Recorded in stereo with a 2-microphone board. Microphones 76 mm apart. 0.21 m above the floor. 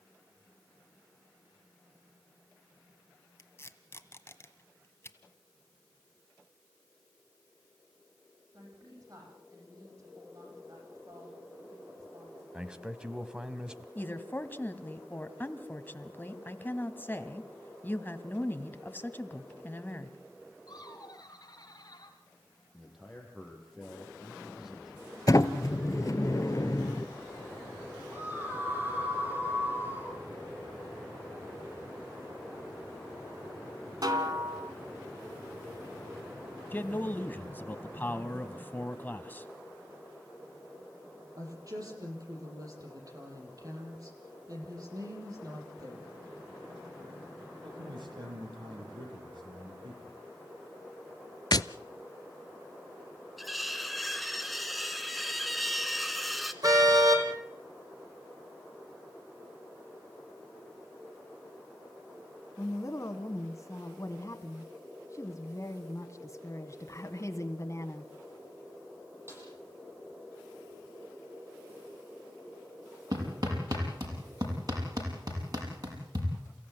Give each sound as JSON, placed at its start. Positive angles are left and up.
{"t": 3.4, "sound": "tape being pulled", "side_deg": 30, "distance_m": 1.3}
{"t": 8.5, "sound": "a woman speaking", "side_deg": -50, "distance_m": 10.0}
{"t": 12.5, "sound": "a man speaking", "side_deg": -10, "distance_m": 1.1}
{"t": 13.9, "sound": "a woman speaking", "side_deg": 25, "distance_m": 1.3}
{"t": 20.7, "sound": "laughter", "side_deg": 50, "distance_m": 3.0}
{"t": 22.7, "sound": "a man speaking", "side_deg": -5, "distance_m": 7.0}
{"t": 25.3, "sound": "a sliding door", "side_deg": 45, "distance_m": 0.8}
{"t": 28.1, "sound": "a scream", "side_deg": -25, "distance_m": 9.0}
{"t": 34.0, "sound": "a snare drum", "side_deg": -50, "distance_m": 2.0}
{"t": 36.7, "sound": "a man speaking", "side_deg": 25, "distance_m": 1.2}
{"t": 41.4, "sound": "a woman speaking", "side_deg": -45, "distance_m": 6.0}
{"t": 47.6, "sound": "a man speaking", "side_deg": -75, "distance_m": 7.0}
{"t": 51.5, "sound": "tapping", "side_deg": 60, "distance_m": 0.5}
{"t": 53.4, "sound": "cutlery clinking", "side_deg": 0, "distance_m": 1.5}
{"t": 56.6, "sound": "a car horn", "side_deg": -50, "distance_m": 3.5}
{"t": 62.6, "sound": "a woman speaking", "side_deg": 40, "distance_m": 1.3}
{"t": 69.3, "sound": "a snare drum", "side_deg": -35, "distance_m": 9.0}
{"t": 73.1, "sound": "hammering", "side_deg": -55, "distance_m": 5.5}